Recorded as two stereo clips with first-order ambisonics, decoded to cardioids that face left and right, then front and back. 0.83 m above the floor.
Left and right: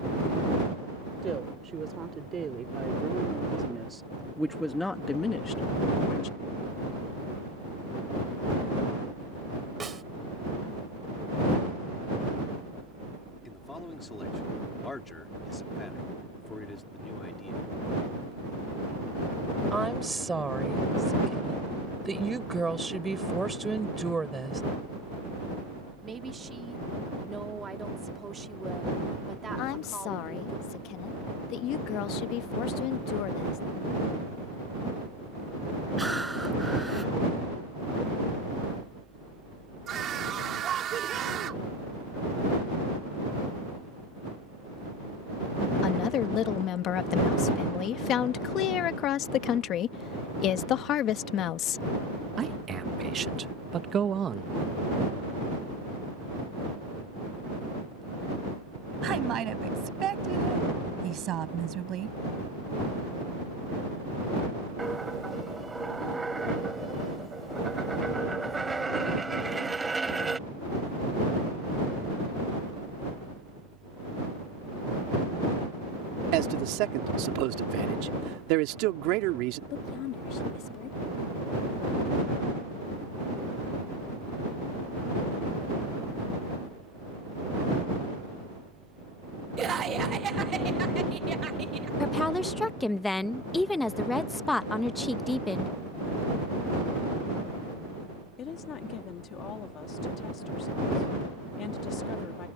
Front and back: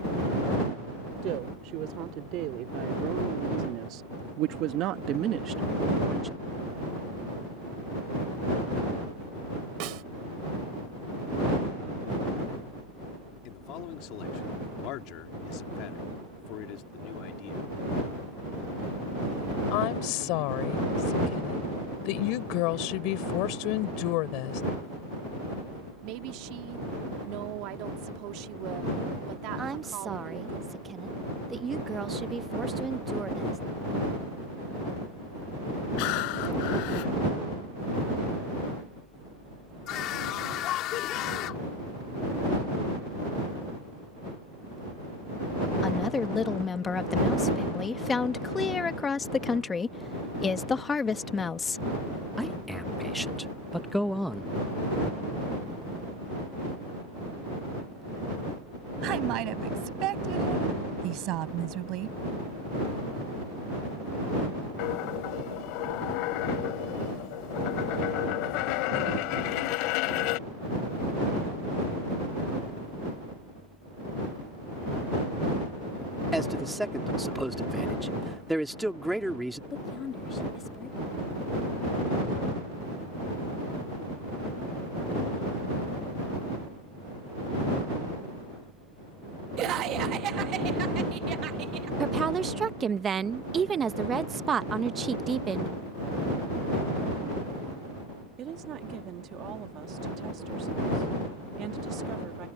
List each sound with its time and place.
1.2 s a woman speaking: 150° right; by 6.3 s 100° left
9.8 s a snare drum: 160° right
13.4 s a man speaking: 15° left
19.7 s a woman speaking: 10° right
26.0 s a woman speaking: 160° right
29.6 s a woman speaking: 110° left
36.0 s breathing: 5° right
39.9 s a scream: 35° right
45.8 s a woman speaking: 65° left
52.4 s a man speaking: 85° right
59.0 s a woman speaking: 140° right
64.8 s a dropped coin: 10° right
76.3 s a man speaking: 90° right
79.7 s a woman speaking: 60° left
89.6 s laughter: 145° right
92.0 s a woman speaking: 160° left
98.4 s a woman speaking: 140° left